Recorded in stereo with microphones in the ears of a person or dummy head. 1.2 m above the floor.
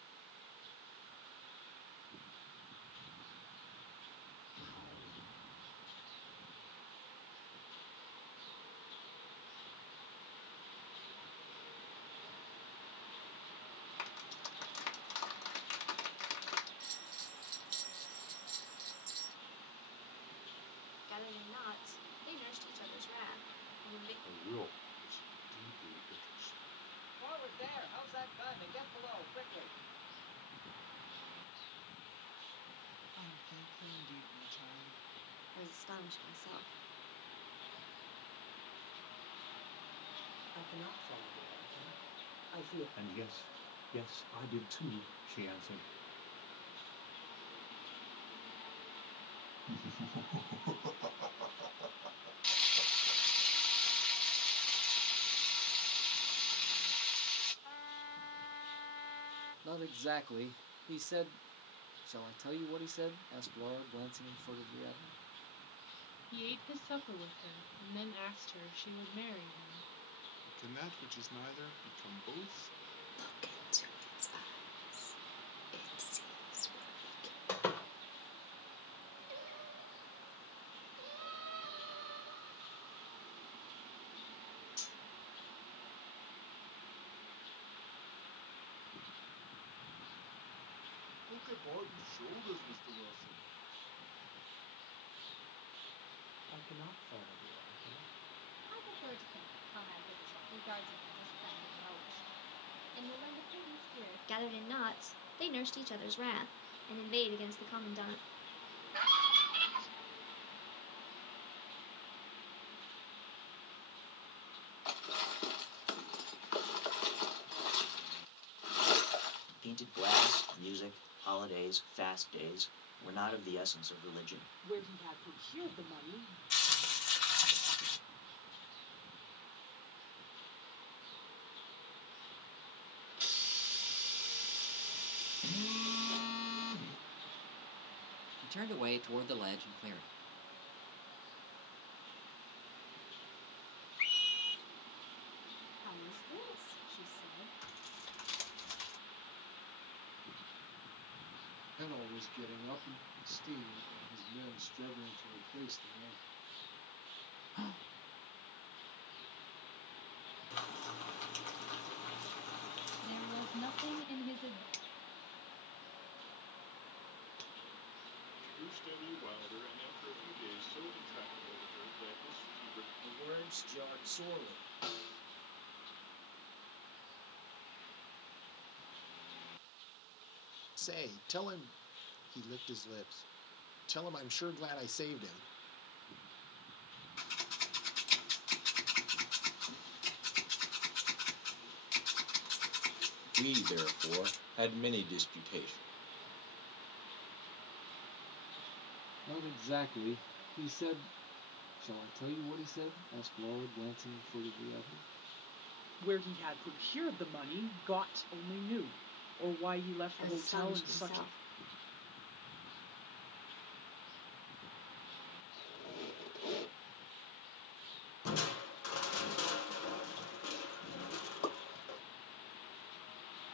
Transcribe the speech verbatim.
Gathering nuts, they nursed each other's wrath. A real is deeply interesting. Forward there! How's that climbing? Get below, quickly! I'm thankful indeed, my child. I was astonished myself. I cannot follow the Vatican. I feel... And yes, yes, I did too, she answered. Not exactly. He said... Shall I tell you what he said? Asked Laura, glancing furtively at him. He ate his supper with her, and then asked her if she would marry him. But can that which is neither become both? Look into its eyes. It sees what we can't. Look at Barton's shoulders, Mister Wilson. I cannot follow the oracle. I prefer to think that Comrade Bickerstaff regards me as his friend and well-wisher, and will lend a courteous ear. Gathered in knots, they nursed each other's wrath, and inveighed against the commandant. Painted glass, music, holidays, fast days were not of the essence of religion. Where he had procured the money... He turned away toward the ledge and clearing. How is this? She said. Pennell was getting up steam and his men struggling to replace the anchor. There was nothing in his advance. She grew steadily wilder, and after a few days so intractable with her that Mister Tebrick... The words jarred sorely. Say, tell him... He licked his lips. Tell him I'm sure glad I saved him. We, therefore, had many disputations. Not exactly. He said... Shall I tell you what he said? Asked Laura, glancing furtively at him. Where he had procured the money, Gott only knew, or why he left the hotel in such...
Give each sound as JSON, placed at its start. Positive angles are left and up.
{"t": 4.6, "sound": "an explosion", "side_deg": 55, "distance_m": 1.0}
{"t": 14.0, "sound": "a clap", "side_deg": 75, "distance_m": 1.2}
{"t": 16.8, "sound": "a bell", "side_deg": -45, "distance_m": 0.8}
{"t": 21.1, "sound": "a woman speaking", "side_deg": 70, "distance_m": 1.6}
{"t": 24.2, "sound": "a man speaking", "side_deg": 10, "distance_m": 0.5}
{"t": 27.2, "sound": "a woman speaking", "side_deg": 50, "distance_m": 1.2}
{"t": 33.2, "sound": "a woman speaking", "side_deg": 65, "distance_m": 1.7}
{"t": 35.5, "sound": "a woman speaking", "side_deg": 65, "distance_m": 0.7}
{"t": 40.5, "sound": "a man speaking", "side_deg": 60, "distance_m": 1.2}
{"t": 43.0, "sound": "a man speaking", "side_deg": 85, "distance_m": 0.8}
{"t": 49.7, "sound": "laughter", "side_deg": -65, "distance_m": 1.1}
{"t": 52.4, "sound": "frying", "side_deg": 5, "distance_m": 0.5}
{"t": 57.6, "sound": "a trumpet", "side_deg": 60, "distance_m": 1.6}
{"t": 59.6, "sound": "a man speaking", "side_deg": -60, "distance_m": 0.5}
{"t": 66.3, "sound": "a woman speaking", "side_deg": 60, "distance_m": 0.9}
{"t": 70.5, "sound": "a man speaking", "side_deg": 40, "distance_m": 0.5}
{"t": 73.2, "sound": "whispering", "side_deg": 60, "distance_m": 1.2}
{"t": 77.5, "sound": "a door slam", "side_deg": 10, "distance_m": 0.6}
{"t": 79.3, "sound": "singing", "side_deg": -70, "distance_m": 0.6}
{"t": 84.8, "sound": "cutlery clinking", "side_deg": 45, "distance_m": 1.4}
{"t": 91.3, "sound": "a man speaking", "side_deg": -70, "distance_m": 0.8}
{"t": 96.5, "sound": "a man speaking", "side_deg": 75, "distance_m": 0.6}
{"t": 98.7, "sound": "a woman speaking", "side_deg": -40, "distance_m": 0.7}
{"t": 104.3, "sound": "a woman speaking", "side_deg": 40, "distance_m": 0.6}
{"t": 108.9, "sound": "a scream", "side_deg": -40, "distance_m": 0.7}
{"t": 114.8, "sound": "dishes clattering", "side_deg": 65, "distance_m": 1.8}
{"t": 119.6, "sound": "a man speaking", "side_deg": 85, "distance_m": 1.3}
{"t": 124.6, "sound": "a woman speaking", "side_deg": -20, "distance_m": 0.5}
{"t": 126.5, "sound": "crumpling", "side_deg": 60, "distance_m": 1.2}
{"t": 133.1, "sound": "a hiss", "side_deg": -5, "distance_m": 0.8}
{"t": 135.4, "sound": "a phone buzzing", "side_deg": 40, "distance_m": 0.6}
{"t": 138.4, "sound": "a man speaking", "side_deg": -40, "distance_m": 0.6}
{"t": 144.0, "sound": "a scream", "side_deg": 55, "distance_m": 1.3}
{"t": 145.8, "sound": "a woman speaking", "side_deg": 65, "distance_m": 1.5}
{"t": 147.6, "sound": "tearing paper", "side_deg": 55, "distance_m": 1.3}
{"t": 151.8, "sound": "a man speaking", "side_deg": -40, "distance_m": 1.2}
{"t": 157.6, "sound": "a gasp", "side_deg": 55, "distance_m": 1.6}
{"t": 160.5, "sound": "frying", "side_deg": 35, "distance_m": 0.6}
{"t": 163.0, "sound": "a woman speaking", "side_deg": 40, "distance_m": 1.2}
{"t": 164.7, "sound": "a finger snap", "side_deg": 10, "distance_m": 0.8}
{"t": 168.4, "sound": "a man speaking", "side_deg": 65, "distance_m": 1.8}
{"t": 173.0, "sound": "a man speaking", "side_deg": -45, "distance_m": 0.9}
{"t": 174.8, "sound": "a snare drum", "side_deg": 25, "distance_m": 0.6}
{"t": 180.8, "sound": "a man speaking", "side_deg": 20, "distance_m": 0.5}
{"t": 187.2, "sound": "scissors", "side_deg": 55, "distance_m": 1.3}
{"t": 193.4, "sound": "a man speaking", "side_deg": -25, "distance_m": 0.7}
{"t": 199.3, "sound": "a man speaking", "side_deg": 40, "distance_m": 1.2}
{"t": 206.0, "sound": "a woman speaking", "side_deg": -10, "distance_m": 0.7}
{"t": 210.2, "sound": "a woman speaking", "side_deg": 80, "distance_m": 1.3}
{"t": 215.5, "sound": "a squeak", "side_deg": 75, "distance_m": 1.2}
{"t": 218.2, "sound": "crushing", "side_deg": 70, "distance_m": 0.7}
{"t": 221.4, "sound": "a pop", "side_deg": 60, "distance_m": 1.7}